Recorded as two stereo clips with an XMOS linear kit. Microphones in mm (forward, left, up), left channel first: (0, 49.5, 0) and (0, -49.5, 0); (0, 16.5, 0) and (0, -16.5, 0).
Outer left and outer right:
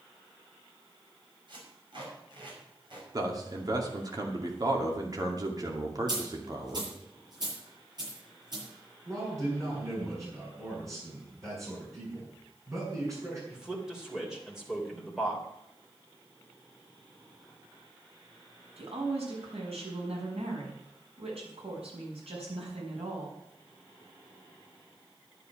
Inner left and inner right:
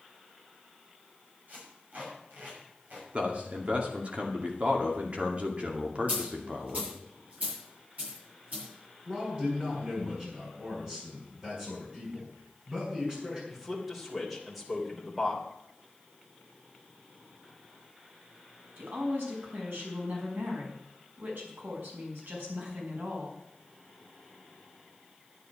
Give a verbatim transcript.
Thus, investments come to be thought of in terms of general purchasing power. Rob did not know much about artists and that sort of people, but the expression... He flipped a switch and spoke into the bottle. She always declares she will never marry, which of course means just nothing at all.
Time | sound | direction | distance
1.5 | tape being pulled | 55° right (ahead or behind) | 6 m
3.1 | a man speaking | 40° right (ahead or behind) | 2 m
6.1 | a dropped coin | 45° right (ahead or behind) | 8.5 m
9.1 | a man speaking | 35° right (ahead or behind) | 6 m
13.5 | a man speaking | 10° right (ahead or behind) | 3 m
18.8 | a woman speaking | 80° right | 5.5 m